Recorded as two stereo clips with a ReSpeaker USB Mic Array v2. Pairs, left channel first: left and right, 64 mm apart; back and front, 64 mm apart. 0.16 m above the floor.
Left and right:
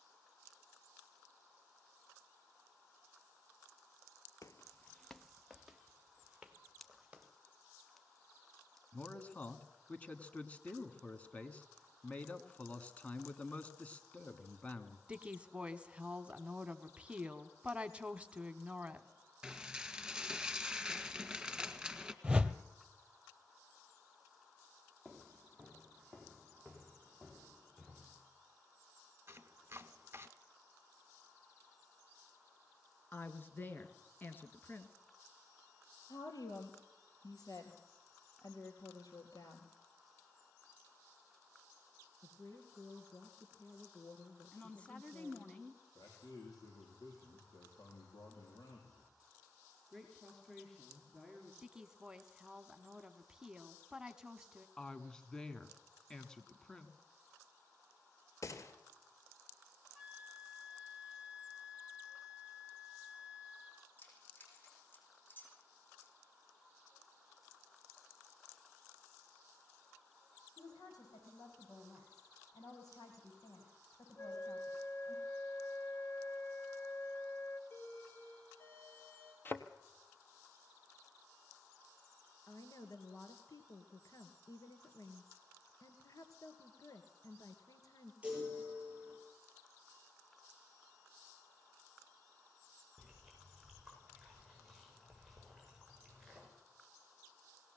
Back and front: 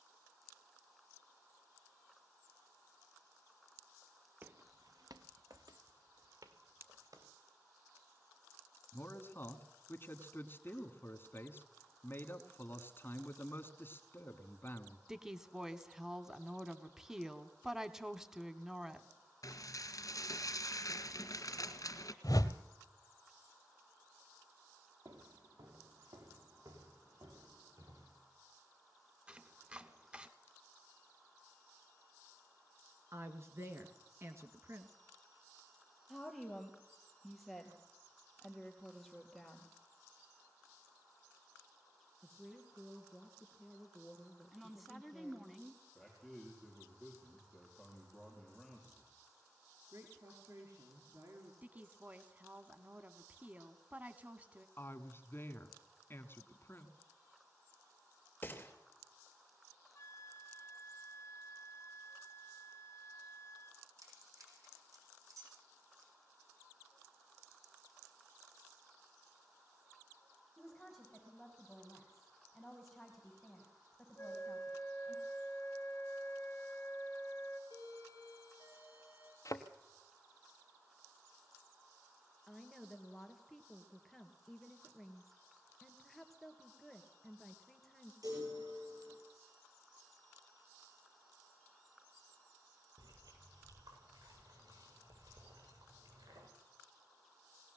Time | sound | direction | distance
4.4 | footsteps | 60° left | 0.5 m
6.8 | a pop | 5° left | 1.5 m
8.9 | a man speaking | 145° left | 1.5 m
15.1 | a woman speaking | 65° right | 1.0 m
19.4 | dishes clattering | 170° right | 1.7 m
22.2 | a whoosh | 165° right | 1.1 m
25.1 | footsteps | 5° left | 3 m
29.3 | chopping | 65° right | 1.0 m
33.1 | a woman speaking | 35° left | 1.9 m
36.1 | a woman speaking | 85° left | 4.5 m
42.2 | a woman speaking | 75° left | 4 m
44.5 | a woman speaking | 80° left | 1.6 m
46.0 | a man speaking | 80° left | 7 m
49.9 | a woman speaking | 5° left | 3 m
51.6 | a woman speaking | 25° right | 1.1 m
54.8 | a woman speaking | 160° left | 1.2 m
58.4 | a gunshot | 115° left | 3 m
60.0 | a flute | 165° right | 1.6 m
64.0 | keys jangling | 30° left | 5.5 m
70.6 | a woman speaking | 85° left | 7.5 m
74.2 | a flute | 130° left | 3 m
77.7 | a doorbell | 30° left | 6 m
79.5 | a thud | 145° left | 1.3 m
82.5 | a woman speaking | 90° left | 2.5 m
88.2 | a chime | 20° right | 7.5 m
93.0 | chewing | straight ahead | 9.5 m